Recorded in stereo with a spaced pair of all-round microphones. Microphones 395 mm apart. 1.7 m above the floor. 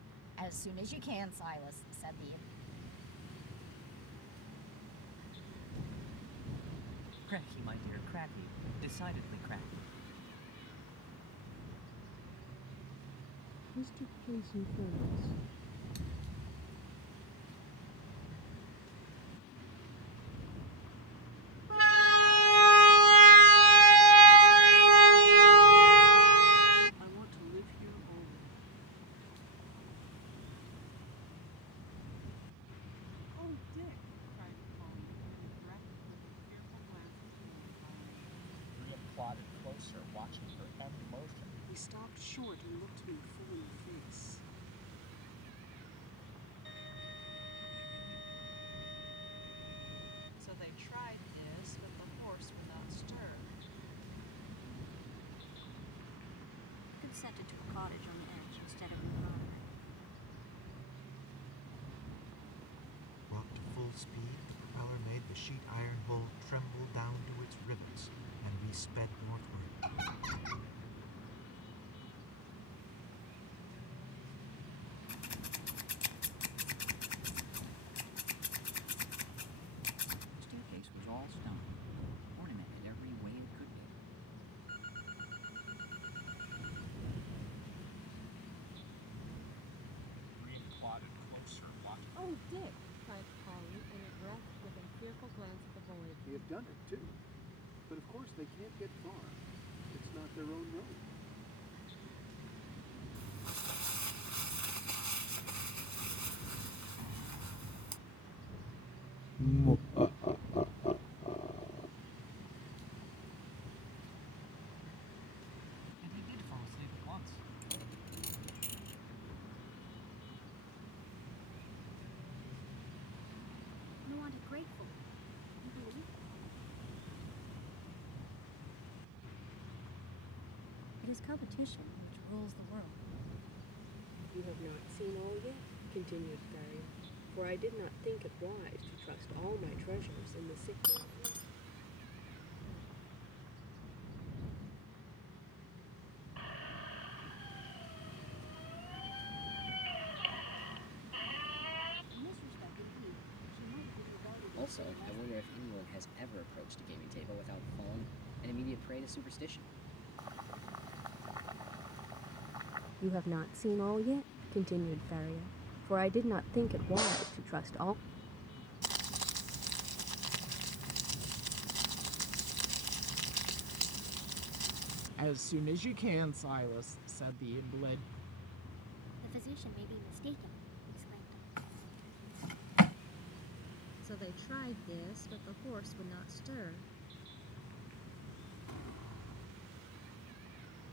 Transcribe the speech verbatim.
As soon as you can, Silas, said the... Cracky, my dear, cracky. Decidedly cracky. Mister Casey Burns. Closer, watching her every motion. He stopped short and looked me full in the face. So they tried this, but the horse would not stir. Consented to a cottage on the edge instead of in the road. Rocked to full speed, the propeller made the sheet iron hull tremble down to its rivets, and we sped northward. The staircase was all stone, ornamented every way it could be. Green plodded closer, watching. Oh, Dick! Cried Polly, in a breath with a fearful glance at the void. He had done it, too. But of course they can't get far. It's not their own road. And he did fall asleep at once. You wanted grateful. You believe? It is competition which rules the world. You have not seen all yet, continued Daria, for I did not think it wise to trust all my treasures in the sick man. Also, I wonder if anyone has ever approached a gaming table without falling an immediate prey to superstition. You have not seen all yet, continued Faria, for I did not think it wise to trust all. As soon as you can, Silas, said the invalid. The physician may be mistaken, exclaimed. So they tried this, but the horse would not stir.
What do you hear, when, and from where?
0.4 s a woman speaking: 75° right (ahead or behind)
7.3 s a man speaking: 75° right (ahead or behind)
13.8 s a woman speaking: 20° left (ahead or behind)
15.9 s a thud: 75° right (ahead or behind)
21.7 s a siren: 30° right (ahead or behind); by 26.9 s 40° right (ahead or behind)
27.0 s a woman speaking: 55° right (ahead or behind)
33.4 s a woman speaking: 70° right (ahead or behind)
38.8 s a man speaking: 10° right (ahead or behind)
41.7 s a woman speaking: 55° left (ahead or behind)
46.6 s a violin: 70° left (ahead or behind)
50.4 s a woman speaking: 80° right
56.9 s a woman speaking: 60° left (ahead or behind)
63.3 s a man speaking: 60° left (ahead or behind)
69.8 s laughter: 45° left (ahead or behind)
75.1 s scissors: 80° left
80.4 s a man speaking: 80° right
84.7 s a phone ringing: 20° right (ahead or behind)
90.4 s a man speaking: 50° left (ahead or behind)
92.2 s a woman speaking: 10° right (ahead or behind)
96.3 s a man speaking: 5° right (ahead or behind)
103.2 s crumpling: 45° right (ahead or behind)
107.0 s an explosion: 80° right
109.4 s laughter: 15° left (ahead or behind)
116.0 s a man speaking: 85° right
117.6 s a dropped coin: 25° left (ahead or behind)
124.1 s a woman speaking: 35° right (ahead or behind)
131.0 s a woman speaking: 80° left
134.3 s a woman speaking: 25° right (ahead or behind)
140.8 s breaking glass: 10° right (ahead or behind)
146.4 s a squeak: 70° right (ahead or behind)
152.1 s a woman speaking: 60° right (ahead or behind)
154.6 s a man speaking: 25° left (ahead or behind)
160.2 s boiling: 10° right (ahead or behind)
163.0 s a woman speaking: 10° right (ahead or behind)
166.9 s a crack: 10° left (ahead or behind)
168.8 s crumpling: 65° right (ahead or behind)
175.2 s a woman speaking: 50° right (ahead or behind)
179.2 s a woman speaking: 60° right (ahead or behind)
181.6 s a drawer: 60° left (ahead or behind)
184.0 s a woman speaking: 10° left (ahead or behind)
188.7 s an explosion: 55° left (ahead or behind)